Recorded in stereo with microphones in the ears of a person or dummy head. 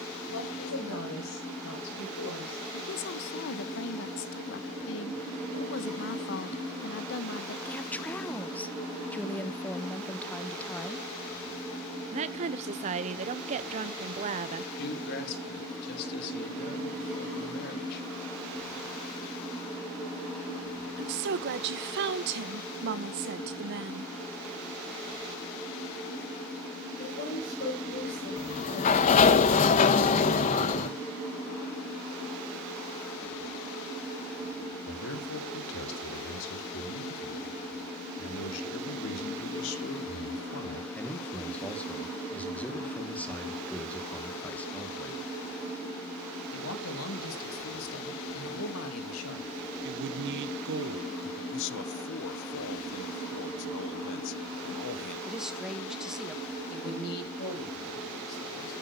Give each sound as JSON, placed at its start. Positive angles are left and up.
{"t": 0.3, "sound": "a woman speaking", "side_deg": 85, "distance_m": 6.5}
{"t": 2.7, "sound": "a woman speaking", "side_deg": 60, "distance_m": 1.2}
{"t": 7.7, "sound": "a woman speaking", "side_deg": 10, "distance_m": 1.0}
{"t": 12.1, "sound": "a woman speaking", "side_deg": -35, "distance_m": 1.3}
{"t": 14.8, "sound": "a man speaking", "side_deg": 55, "distance_m": 2.5}
{"t": 21.0, "sound": "a woman speaking", "side_deg": -60, "distance_m": 1.5}
{"t": 27.0, "sound": "a woman speaking", "side_deg": 55, "distance_m": 7.5}
{"t": 28.4, "sound": "a sliding door", "side_deg": 40, "distance_m": 1.2}
{"t": 34.9, "sound": "a man speaking", "side_deg": 75, "distance_m": 3.5}
{"t": 41.0, "sound": "a man speaking", "side_deg": 5, "distance_m": 2.0}
{"t": 46.5, "sound": "a man speaking", "side_deg": 80, "distance_m": 2.5}
{"t": 49.8, "sound": "a man speaking", "side_deg": -60, "distance_m": 1.1}
{"t": 51.5, "sound": "a man speaking", "side_deg": 70, "distance_m": 1.1}
{"t": 55.2, "sound": "a woman speaking", "side_deg": -5, "distance_m": 1.5}
{"t": 56.7, "sound": "a man speaking", "side_deg": 55, "distance_m": 8.5}